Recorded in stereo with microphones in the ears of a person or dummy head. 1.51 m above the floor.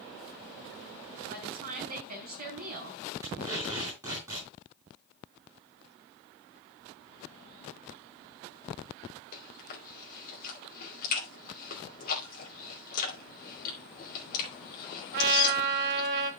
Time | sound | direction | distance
1.3 | a woman speaking | 45° right (ahead or behind) | 3.5 m
3.2 | tape being pulled | 15° right (ahead or behind) | 7 m
9.3 | chewing | 50° left (ahead or behind) | 2.5 m
15.1 | a trumpet | 60° right (ahead or behind) | 2.5 m